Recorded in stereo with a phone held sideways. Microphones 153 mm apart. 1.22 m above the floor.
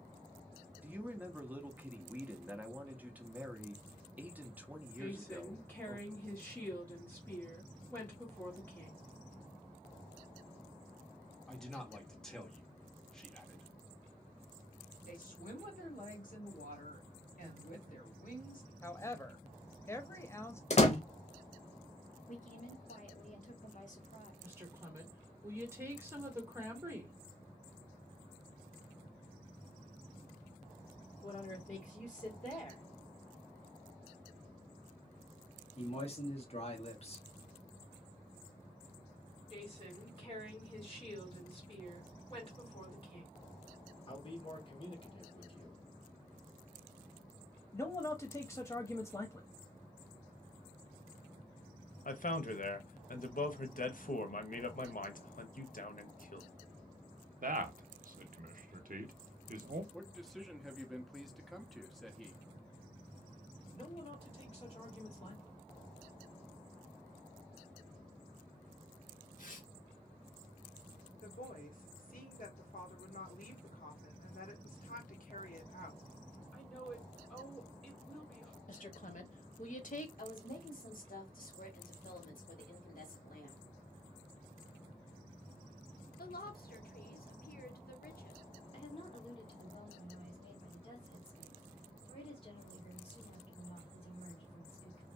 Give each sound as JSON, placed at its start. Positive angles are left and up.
{"t": 0.8, "sound": "a man speaking", "side_deg": -10, "distance_m": 0.6}
{"t": 5.0, "sound": "a woman speaking", "side_deg": 10, "distance_m": 1.1}
{"t": 11.5, "sound": "a man speaking", "side_deg": 5, "distance_m": 0.8}
{"t": 15.1, "sound": "a woman speaking", "side_deg": 65, "distance_m": 1.5}
{"t": 18.8, "sound": "a woman speaking", "side_deg": 20, "distance_m": 0.5}
{"t": 20.7, "sound": "a door slam", "side_deg": 45, "distance_m": 0.6}
{"t": 22.3, "sound": "a woman speaking", "side_deg": 55, "distance_m": 1.0}
{"t": 24.4, "sound": "a woman speaking", "side_deg": -15, "distance_m": 1.3}
{"t": 31.2, "sound": "a woman speaking", "side_deg": 45, "distance_m": 1.5}
{"t": 35.8, "sound": "a man speaking", "side_deg": 40, "distance_m": 1.0}
{"t": 39.5, "sound": "a woman speaking", "side_deg": 35, "distance_m": 1.9}
{"t": 44.1, "sound": "a man speaking", "side_deg": 35, "distance_m": 1.2}
{"t": 47.7, "sound": "a man speaking", "side_deg": 20, "distance_m": 0.5}
{"t": 52.0, "sound": "a man speaking", "side_deg": 65, "distance_m": 0.6}
{"t": 57.4, "sound": "a man speaking", "side_deg": -65, "distance_m": 0.6}
{"t": 59.9, "sound": "a man speaking", "side_deg": 0, "distance_m": 0.6}
{"t": 63.7, "sound": "a man speaking", "side_deg": 35, "distance_m": 1.9}
{"t": 69.4, "sound": "tearing paper", "side_deg": 60, "distance_m": 1.4}
{"t": 71.2, "sound": "a woman speaking", "side_deg": 65, "distance_m": 0.9}
{"t": 76.5, "sound": "a woman speaking", "side_deg": 0, "distance_m": 1.4}
{"t": 78.7, "sound": "a woman speaking", "side_deg": 60, "distance_m": 0.7}
{"t": 80.2, "sound": "a woman speaking", "side_deg": 70, "distance_m": 1.3}
{"t": 86.2, "sound": "a woman speaking", "side_deg": 75, "distance_m": 0.6}
{"t": 88.7, "sound": "a woman speaking", "side_deg": 35, "distance_m": 1.9}